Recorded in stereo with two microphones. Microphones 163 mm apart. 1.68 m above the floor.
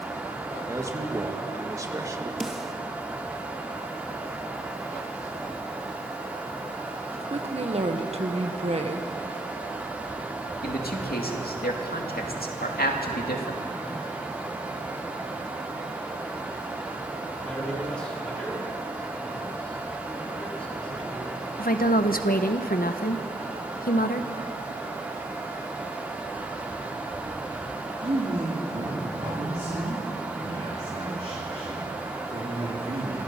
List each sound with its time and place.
0.7 s a man speaking: 20° right (ahead or behind), 2.0 m
2.4 s a snare drum: centre (ahead or behind), 1.4 m
7.1 s a woman speaking: 40° right (ahead or behind), 1.3 m
10.6 s a man speaking: 70° left (ahead or behind), 2 m
17.3 s a man speaking: 5° left (ahead or behind), 5 m
21.6 s a woman speaking: 65° left (ahead or behind), 1.1 m
28.0 s a man speaking: 40° right (ahead or behind), 3 m